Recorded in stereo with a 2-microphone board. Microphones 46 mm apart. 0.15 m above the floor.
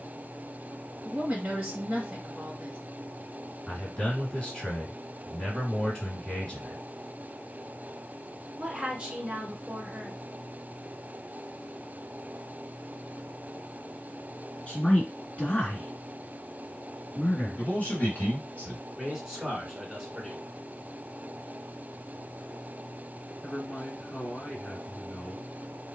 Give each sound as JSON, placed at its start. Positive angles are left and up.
{"t": 1.1, "sound": "a woman speaking", "side_deg": -20, "distance_m": 1.2}
{"t": 3.7, "sound": "a man speaking", "side_deg": 20, "distance_m": 2.0}
{"t": 8.6, "sound": "a woman speaking", "side_deg": -20, "distance_m": 1.8}
{"t": 14.7, "sound": "a man speaking", "side_deg": 20, "distance_m": 2.5}
{"t": 17.6, "sound": "a man speaking", "side_deg": 35, "distance_m": 1.9}
{"t": 19.0, "sound": "a man speaking", "side_deg": -5, "distance_m": 1.4}
{"t": 23.4, "sound": "a man speaking", "side_deg": 30, "distance_m": 1.9}